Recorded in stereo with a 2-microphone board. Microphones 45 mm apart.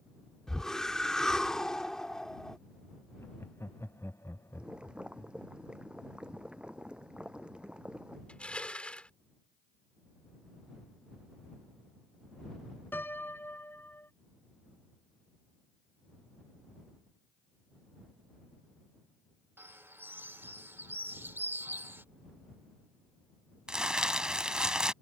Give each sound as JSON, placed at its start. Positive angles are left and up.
{"t": 0.5, "sound": "a whoosh", "side_deg": 15}
{"t": 3.2, "sound": "laughter", "side_deg": 65}
{"t": 4.5, "sound": "boiling", "side_deg": -25}
{"t": 8.3, "sound": "crushing", "side_deg": 25}
{"t": 12.9, "sound": "a piano", "side_deg": 45}
{"t": 19.6, "sound": "a bird", "side_deg": -55}
{"t": 23.7, "sound": "crumpling", "side_deg": -15}